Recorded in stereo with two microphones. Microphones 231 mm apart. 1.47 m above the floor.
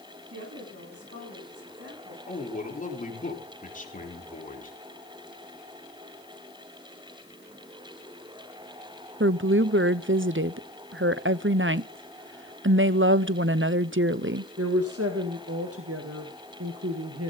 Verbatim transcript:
Oh, what a lovely book, exclaimed the boys. Her bluebird visited her every night, and they loved one another dearly. There were seven altogether, including him.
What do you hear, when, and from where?
0.3 s a woman speaking: 85° right, 9.5 m
2.3 s a man speaking: 35° left (ahead or behind), 3.5 m
9.2 s a woman speaking: 60° right (ahead or behind), 0.6 m
14.6 s a woman speaking: 85° right, 1.6 m